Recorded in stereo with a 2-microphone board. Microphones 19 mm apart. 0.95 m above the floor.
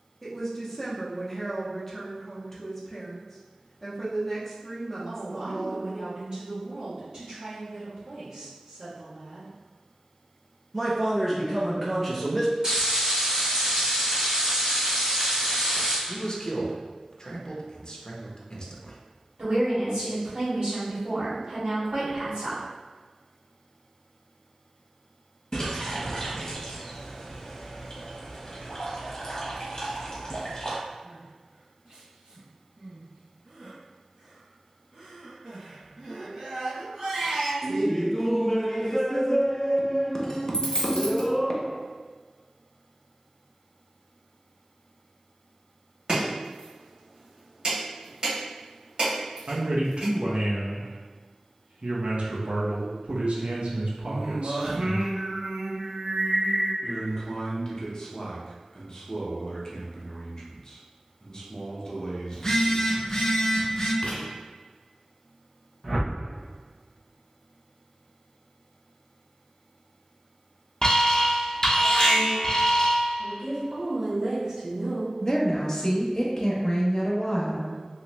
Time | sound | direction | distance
0.2 | a woman speaking | 20° left (ahead or behind) | 0.8 m
5.0 | a woman speaking | 50° right (ahead or behind) | 1.6 m
10.7 | a man speaking | 5° right (ahead or behind) | 0.7 m
12.6 | frying | 45° right (ahead or behind) | 1.9 m
16.1 | a man speaking | 40° left (ahead or behind) | 0.8 m
19.4 | a woman speaking | 65° right (ahead or behind) | 1.9 m
25.5 | a splash | 30° left (ahead or behind) | 1.1 m
31.0 | crying | 45° right (ahead or behind) | 1.5 m
37.6 | laughter | 20° left (ahead or behind) | 0.6 m
40.5 | a dropped coin | 45° left (ahead or behind) | 1.0 m
46.1 | chopping | 50° right (ahead or behind) | 1.9 m
49.5 | a man speaking | 70° right (ahead or behind) | 0.7 m
54.0 | singing | 40° right (ahead or behind) | 0.6 m
56.8 | a man speaking | 40° left (ahead or behind) | 0.8 m
62.3 | a phone buzzing | 30° left (ahead or behind) | 0.7 m
64.0 | writing | 75° left (ahead or behind) | 1.0 m
65.8 | a whoosh | 15° right (ahead or behind) | 1.0 m
70.8 | an alarm | 35° left (ahead or behind) | 0.9 m
73.2 | a woman speaking | 20° right (ahead or behind) | 1.0 m
75.2 | a woman speaking | 30° left (ahead or behind) | 0.7 m